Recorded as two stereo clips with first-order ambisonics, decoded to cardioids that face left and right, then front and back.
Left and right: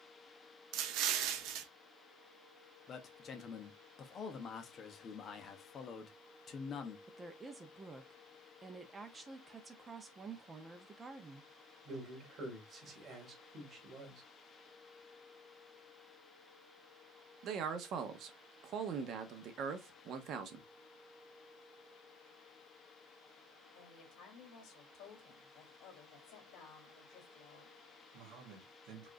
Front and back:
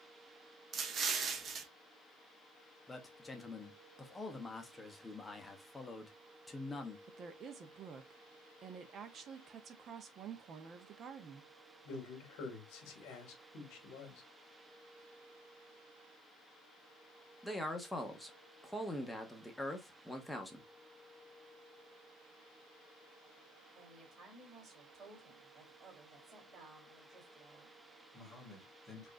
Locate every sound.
0.7 s an explosion: 120° right, 0.5 m
2.9 s a man speaking: 70° left, 0.7 m
7.1 s a woman speaking: 155° right, 0.6 m
11.8 s a man speaking: 30° right, 1.8 m
17.4 s a man speaking: 90° right, 0.7 m
23.8 s a woman speaking: 120° left, 2.5 m
28.1 s a man speaking: 85° right, 1.8 m